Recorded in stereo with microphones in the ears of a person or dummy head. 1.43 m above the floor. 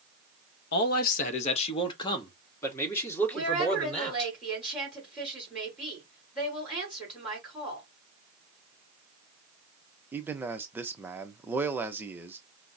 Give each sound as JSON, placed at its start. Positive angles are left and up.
{"t": 0.7, "sound": "a man speaking", "side_deg": 60, "distance_m": 0.8}
{"t": 3.3, "sound": "a woman speaking", "side_deg": 0, "distance_m": 4.0}
{"t": 10.1, "sound": "a man speaking", "side_deg": -10, "distance_m": 0.6}